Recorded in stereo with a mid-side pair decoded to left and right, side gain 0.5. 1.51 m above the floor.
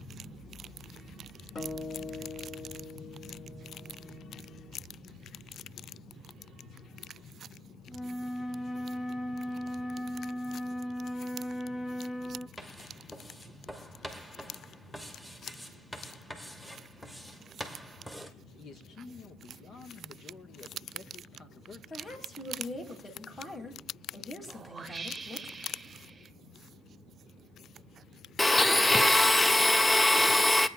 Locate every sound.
1.6 s a guitar: 40° left, 2.5 m
7.9 s a flute: 20° left, 1.0 m
12.6 s writing: 5° left, 1.6 m
18.6 s a man speaking: 55° left, 1.4 m
21.9 s a woman speaking: 30° left, 2.5 m
24.5 s a whoosh: 30° right, 0.9 m
28.4 s a blender: 10° left, 0.6 m